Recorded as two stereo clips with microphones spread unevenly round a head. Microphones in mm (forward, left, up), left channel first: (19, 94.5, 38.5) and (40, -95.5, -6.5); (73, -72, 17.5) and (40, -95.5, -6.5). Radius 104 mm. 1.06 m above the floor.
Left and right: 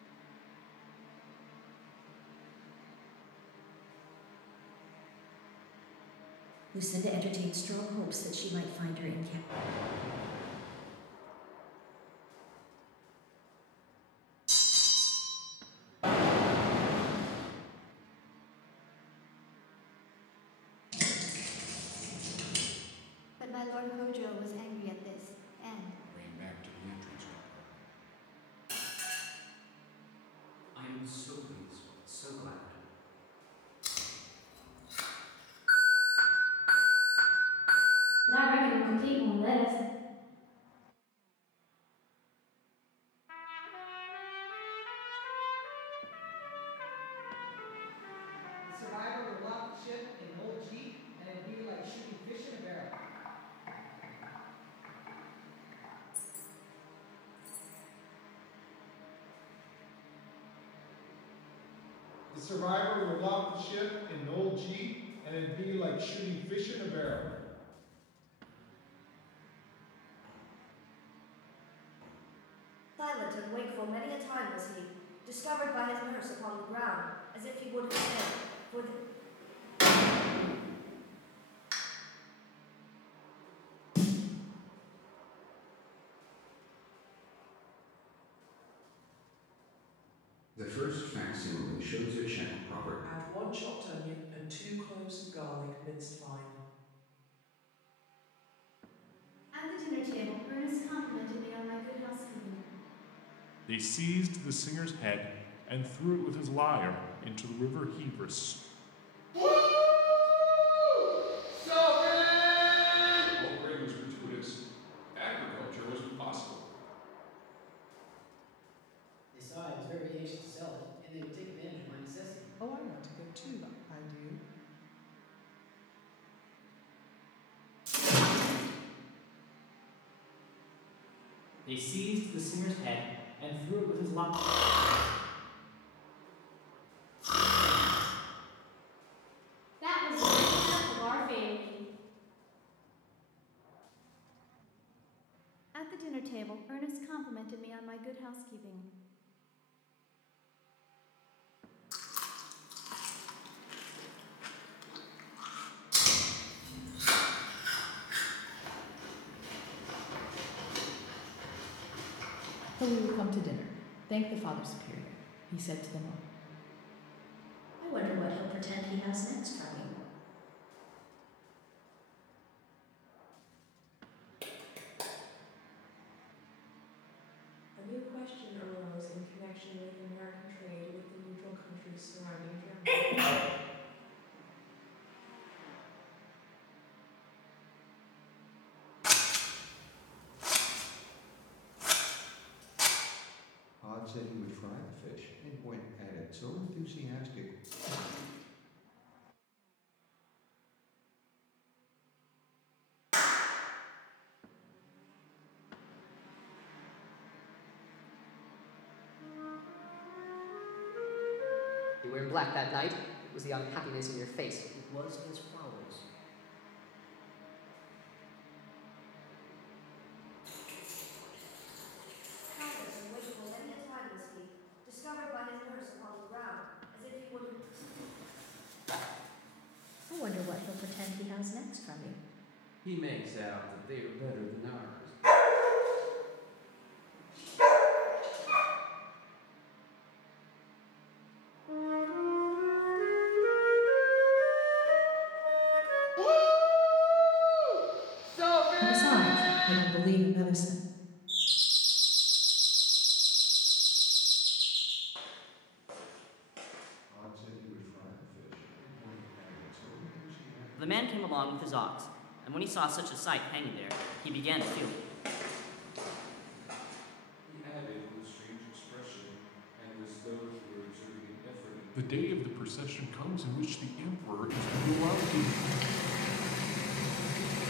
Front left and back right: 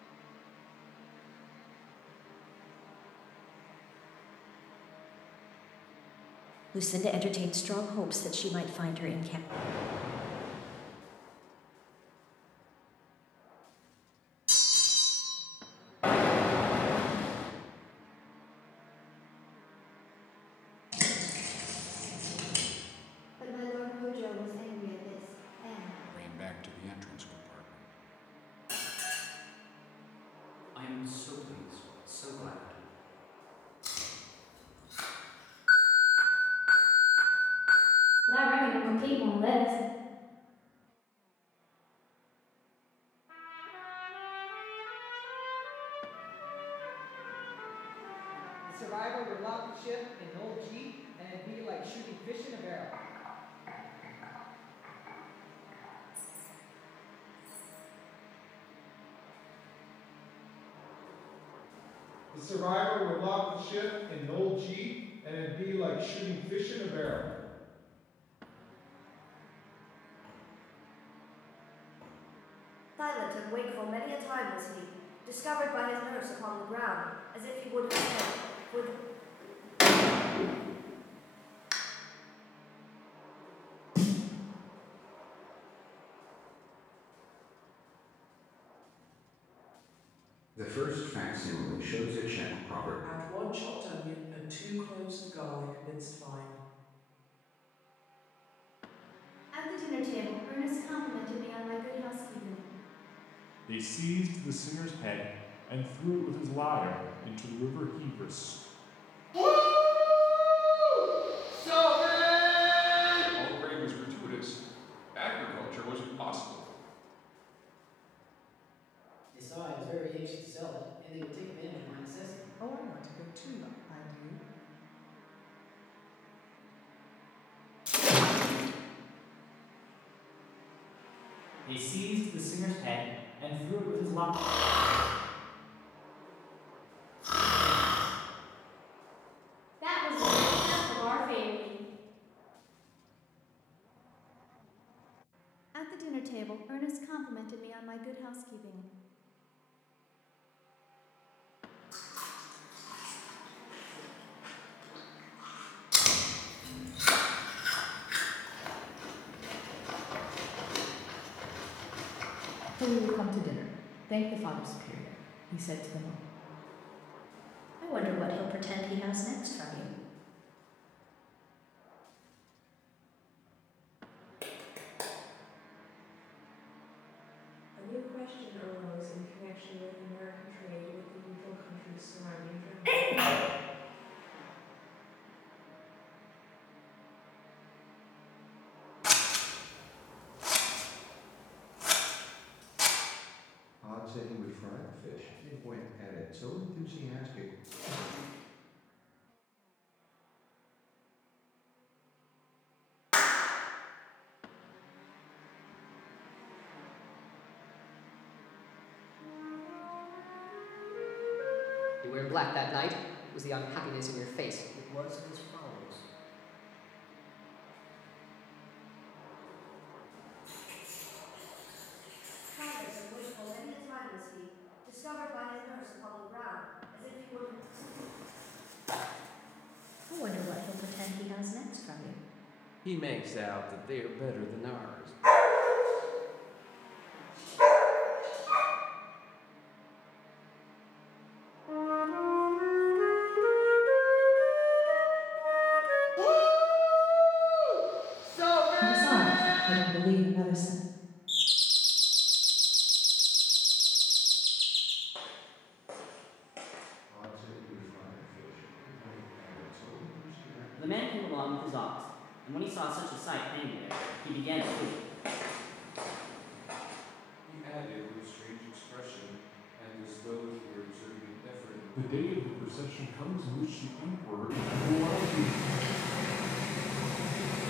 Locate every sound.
6.7 s a woman speaking: 50° right, 0.8 m
9.5 s an explosion: 160° right, 2.5 m
14.5 s a bell: 90° right, 2.5 m
16.0 s an explosion: 30° right, 1.4 m
20.9 s a bird: 110° right, 1.1 m
23.4 s a woman speaking: 110° left, 0.9 m
26.1 s a man speaking: 90° right, 0.8 m
28.7 s dishes clattering: 135° right, 2 m
30.8 s a man speaking: 110° right, 1.6 m
33.8 s chewing: 55° left, 1.2 m
35.7 s an alarm: 140° right, 2 m
38.3 s a woman speaking: 110° right, 3 m
43.3 s a trumpet: 130° left, 0.8 m
48.7 s a woman speaking: 100° right, 0.9 m
52.9 s typing on a keyboard: 130° left, 1.2 m
56.1 s keys jangling: 155° left, 0.8 m
62.3 s a woman speaking: 165° left, 1.7 m
67.0 s a thud: 80° right, 2 m
73.0 s a woman speaking: 140° right, 1.2 m
77.9 s a door slam: 65° right, 1.5 m
84.0 s a snare drum: 170° left, 1.8 m
90.6 s a man speaking: 135° right, 1.0 m
93.0 s a woman speaking: 140° right, 2.5 m
99.5 s a woman speaking: 70° right, 3 m
103.7 s a man speaking: 60° left, 0.6 m
109.3 s a shout: 55° right, 3 m
113.3 s a man speaking: 40° right, 1.6 m
119.3 s a man speaking: 125° right, 3 m
122.6 s a woman speaking: 45° left, 0.8 m
127.9 s a splash: 65° right, 0.8 m
131.7 s a man speaking: 150° right, 1.7 m
134.3 s snoring: 45° left, 0.8 m
139.8 s a woman speaking: 155° right, 2 m
145.7 s a woman speaking: straight ahead, 0.6 m
151.9 s chewing: 90° left, 0.6 m
155.9 s chewing: 60° right, 1.6 m
162.8 s a woman speaking: 35° left, 0.5 m
167.8 s a woman speaking: 95° right, 1.8 m
174.4 s a clap: 150° right, 0.8 m
177.8 s a woman speaking: 170° left, 1.8 m
182.8 s a sneeze: 120° right, 1.5 m
189.0 s scissors: 30° left, 0.6 m
193.8 s a man speaking: 160° left, 0.9 m
197.6 s a splash: 65° left, 0.6 m
203.1 s a clap: 35° right, 0.9 m
209.2 s a flute: 125° right, 1.4 m
212.0 s a man speaking: 15° left, 0.9 m
214.8 s a man speaking: 40° left, 0.7 m
220.4 s keys jangling: straight behind, 2 m
222.6 s a woman speaking: 170° left, 1.2 m
227.6 s tearing paper: 120° right, 0.6 m
230.1 s a woman speaking: 160° right, 0.5 m
232.8 s a woman speaking: 70° right, 0.6 m
235.2 s a dog barking: 150° right, 2.5 m
241.7 s a flute: 115° right, 0.7 m
246.2 s a shout: 5° right, 0.6 m
248.8 s a woman speaking: 140° left, 0.8 m
251.3 s a doorbell: 75° right, 1.2 m
255.2 s footsteps: 105° right, 2.0 m
257.1 s a man speaking: 140° right, 2 m
260.8 s a man speaking: 85° left, 0.6 m
263.9 s footsteps: 115° left, 1.4 m; by 267.0 s 75° right, 1.3 m
267.5 s a man speaking: 145° right, 1.8 m
271.9 s a man speaking: 100° left, 0.7 m
274.5 s boiling: 120° left, 0.8 m